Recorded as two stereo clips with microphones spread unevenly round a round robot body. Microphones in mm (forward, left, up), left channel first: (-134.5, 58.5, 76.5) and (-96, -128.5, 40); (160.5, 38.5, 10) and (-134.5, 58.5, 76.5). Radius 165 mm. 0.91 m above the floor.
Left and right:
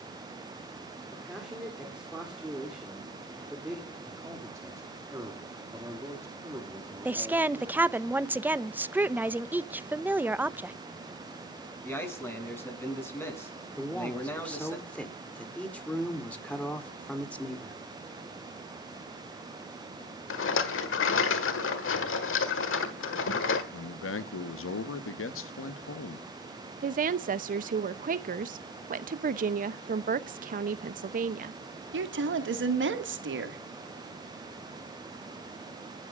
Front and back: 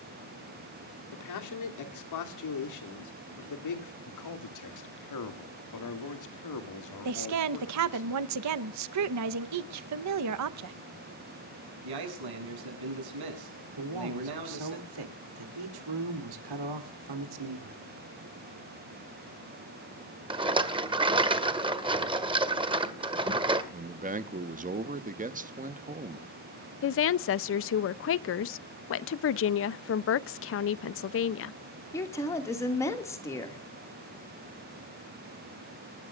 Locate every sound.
1.1 s a man speaking: 5° left, 3 m
4.0 s a man speaking: 5° right, 2 m
7.0 s a woman speaking: 150° right, 0.9 m
11.8 s a man speaking: straight behind, 7.5 m
13.8 s a man speaking: 175° right, 3 m
20.3 s a rattle: 105° left, 1.7 m
23.7 s a man speaking: 110° left, 1.1 m
26.8 s a woman speaking: 40° right, 0.5 m
31.9 s a woman speaking: 80° right, 1.9 m